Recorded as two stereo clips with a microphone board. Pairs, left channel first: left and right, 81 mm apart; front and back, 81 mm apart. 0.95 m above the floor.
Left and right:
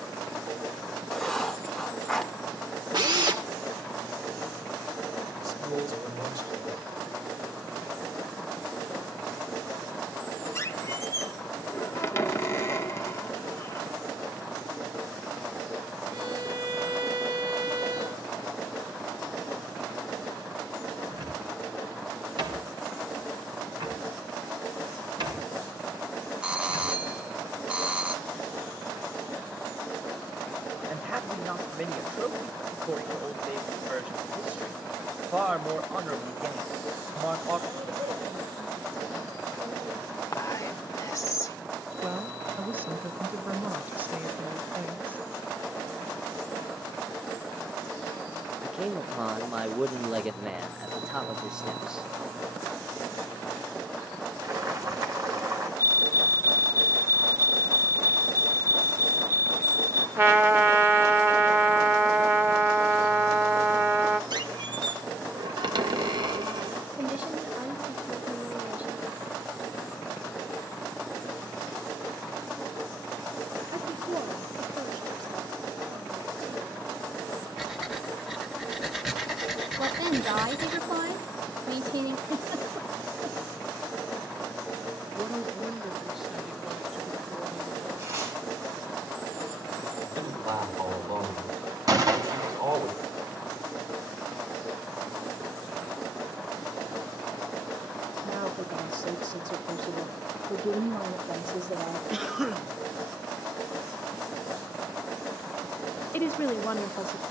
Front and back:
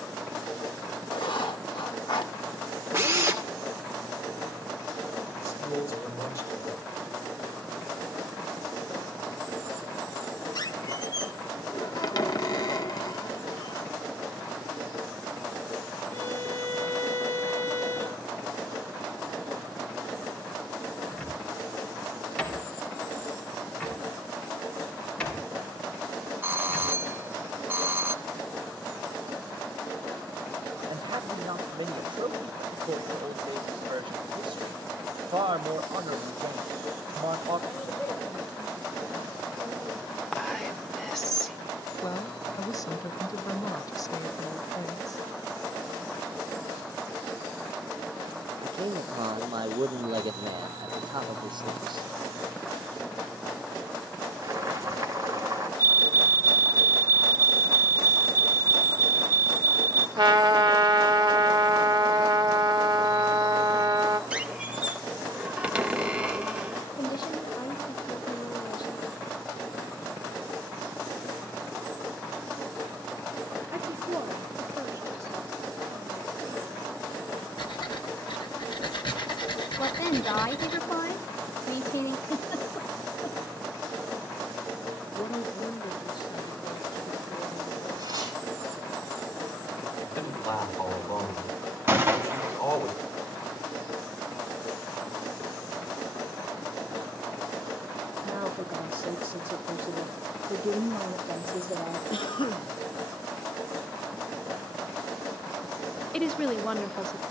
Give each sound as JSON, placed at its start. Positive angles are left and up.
{"t": 1.1, "sound": "writing", "azimuth_deg": 5, "distance_m": 1.4}
{"t": 2.9, "sound": "a drill", "azimuth_deg": -120, "distance_m": 1.9}
{"t": 5.4, "sound": "a man speaking", "azimuth_deg": -55, "distance_m": 5.5}
{"t": 10.6, "sound": "a squeak", "azimuth_deg": 35, "distance_m": 0.9}
{"t": 16.1, "sound": "a violin", "azimuth_deg": -65, "distance_m": 6.0}
{"t": 21.1, "sound": "a cupboard door", "azimuth_deg": -75, "distance_m": 4.0}
{"t": 26.4, "sound": "a doorbell", "azimuth_deg": -150, "distance_m": 0.8}
{"t": 30.9, "sound": "a man speaking", "azimuth_deg": -165, "distance_m": 1.1}
{"t": 37.7, "sound": "a woman speaking", "azimuth_deg": -85, "distance_m": 5.0}
{"t": 40.3, "sound": "whispering", "azimuth_deg": 85, "distance_m": 0.6}
{"t": 42.0, "sound": "a woman speaking", "azimuth_deg": -30, "distance_m": 0.8}
{"t": 48.6, "sound": "a man speaking", "azimuth_deg": -170, "distance_m": 0.5}
{"t": 54.4, "sound": "boiling", "azimuth_deg": -130, "distance_m": 4.5}
{"t": 55.8, "sound": "a fire alarm", "azimuth_deg": -130, "distance_m": 2.0}
{"t": 60.2, "sound": "a trumpet", "azimuth_deg": -150, "distance_m": 1.2}
{"t": 64.3, "sound": "a squeak", "azimuth_deg": -105, "distance_m": 1.1}
{"t": 67.0, "sound": "a woman speaking", "azimuth_deg": -25, "distance_m": 2.0}
{"t": 73.7, "sound": "a woman speaking", "azimuth_deg": -125, "distance_m": 2.5}
{"t": 77.6, "sound": "breathing", "azimuth_deg": -5, "distance_m": 1.3}
{"t": 79.8, "sound": "a woman speaking", "azimuth_deg": -55, "distance_m": 1.2}
{"t": 82.3, "sound": "a giggle", "azimuth_deg": -50, "distance_m": 2.0}
{"t": 85.2, "sound": "a woman speaking", "azimuth_deg": -5, "distance_m": 1.0}
{"t": 88.0, "sound": "tearing paper", "azimuth_deg": -140, "distance_m": 8.5}
{"t": 90.0, "sound": "a man speaking", "azimuth_deg": -60, "distance_m": 7.5}
{"t": 91.9, "sound": "a gunshot", "azimuth_deg": -125, "distance_m": 1.5}
{"t": 98.2, "sound": "a woman speaking", "azimuth_deg": -120, "distance_m": 2.0}
{"t": 102.1, "sound": "a cough", "azimuth_deg": -5, "distance_m": 0.9}
{"t": 106.1, "sound": "a woman speaking", "azimuth_deg": 70, "distance_m": 0.5}